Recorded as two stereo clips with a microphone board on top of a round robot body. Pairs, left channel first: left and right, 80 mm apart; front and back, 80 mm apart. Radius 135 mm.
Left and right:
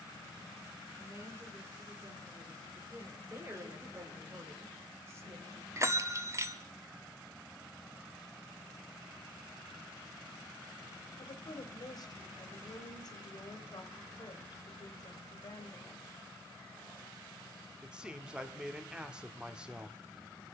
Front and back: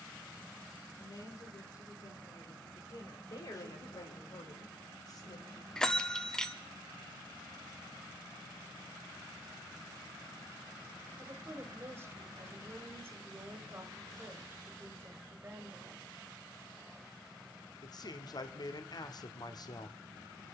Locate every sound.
1.0 s a woman speaking: 40° right, 2 m
3.3 s a woman speaking: 35° right, 2.5 m
5.8 s a bell: 75° right, 1.1 m
11.2 s a woman speaking: 115° left, 1.6 m
17.8 s a man speaking: 15° right, 1.3 m